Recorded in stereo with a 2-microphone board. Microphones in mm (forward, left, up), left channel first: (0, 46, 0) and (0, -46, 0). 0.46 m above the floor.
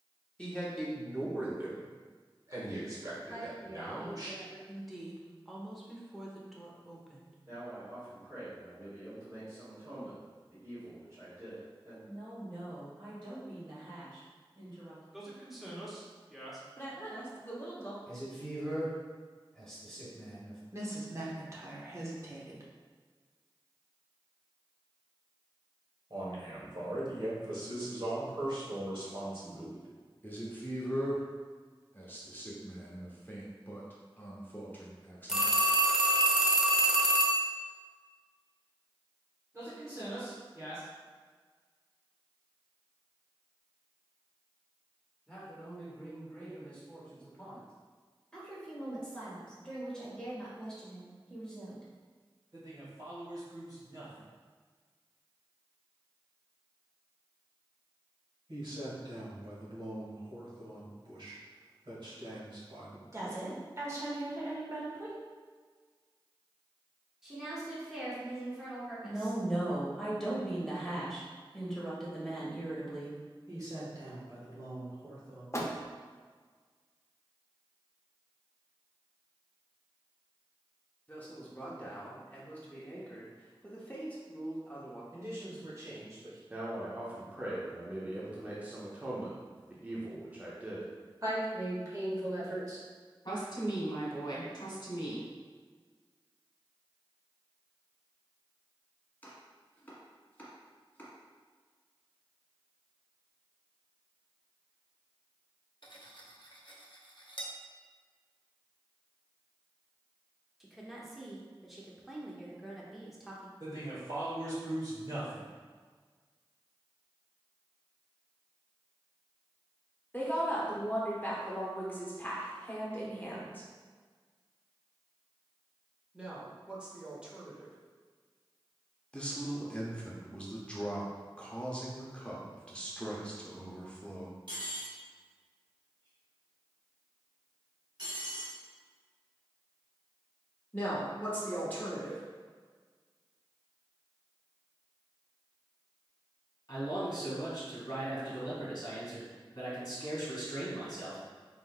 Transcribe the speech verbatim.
He had ignored them, and he expected that now sh Indeed, almost before the door opened. Is it fever? asked the sick man in a faint but unfaltering accent. He sat down by the blown hawthorn bush that stands by the Does it? asked Henrietta enigmatically. She now stood fair for his infernal purpose. No, no, I don't mean the hash, interrupted the man irritably. He sat down by the blown hawthorn. vessel was brought down and was to be anchored, but the fates ruled otherwise. Conditions were changed, but Now I often pray that I may be able to make some atonement for the evil which I did. I've made painful efforts. Trust to me, my boy, trust to me. She could not see, but she could plainly hear the grown-up bees talking. That they have followers proves nothing. They got up and wandered back along Wiggs's path, hand in hand. Now, what's the alternative? This little infant was the drop causing the cup of distress to overflow. Now, what's the alternative? I long so much to ride after the leopardess, I answered, that I can scarce restrain myself.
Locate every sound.
0.4 s a man speaking: 15° left (ahead or behind), 0.9 m; by 4.3 s 50° right (ahead or behind), 1.9 m
3.3 s a woman speaking: 40° right (ahead or behind), 2.0 m
4.7 s a woman speaking: centre (ahead or behind), 0.9 m
7.5 s a man speaking: 40° right (ahead or behind), 1.8 m
12.1 s a woman speaking: 55° right (ahead or behind), 1.9 m
15.1 s a man speaking: centre (ahead or behind), 1.1 m
16.8 s a woman speaking: 25° left (ahead or behind), 0.9 m
18.1 s a man speaking: 10° left (ahead or behind), 1.9 m
20.7 s a woman speaking: 35° right (ahead or behind), 0.9 m
26.1 s a man speaking: 60° right (ahead or behind), 1.5 m
30.2 s a man speaking: 20° left (ahead or behind), 0.9 m
35.3 s a phone ringing: 5° right (ahead or behind), 0.6 m
39.5 s a man speaking: 35° right (ahead or behind), 1.3 m
45.3 s a man speaking: 15° left (ahead or behind), 1.7 m
48.3 s a woman speaking: 10° left (ahead or behind), 1.7 m
52.5 s a man speaking: 50° right (ahead or behind), 1.8 m
58.5 s a man speaking: 65° right (ahead or behind), 1.7 m
63.1 s a woman speaking: 35° right (ahead or behind), 1.4 m
67.2 s a woman speaking: 5° right (ahead or behind), 1.3 m
69.0 s a woman speaking: 5° left (ahead or behind), 1.6 m
73.5 s a man speaking: 40° right (ahead or behind), 1.6 m
75.5 s a door slam: 30° left (ahead or behind), 0.6 m
81.1 s a man speaking: 20° left (ahead or behind), 0.7 m
85.1 s a man speaking: 35° right (ahead or behind), 1.8 m
86.5 s a man speaking: 15° right (ahead or behind), 0.7 m
91.2 s a woman speaking: 40° right (ahead or behind), 1.3 m
93.2 s a woman speaking: 50° left (ahead or behind), 1.3 m
99.2 s chopping: 20° left (ahead or behind), 1.5 m
105.8 s cutlery clinking: 60° left (ahead or behind), 0.6 m
110.6 s a woman speaking: centre (ahead or behind), 0.8 m
113.6 s a man speaking: 45° right (ahead or behind), 1.8 m
120.1 s a woman speaking: 20° left (ahead or behind), 1.0 m
126.1 s a woman speaking: 10° right (ahead or behind), 1.1 m
129.1 s a man speaking: 15° left (ahead or behind), 0.8 m
134.5 s cutlery clinking: 60° right (ahead or behind), 1.6 m
140.7 s a woman speaking: 20° left (ahead or behind), 0.9 m
146.7 s a man speaking: 40° left (ahead or behind), 1.7 m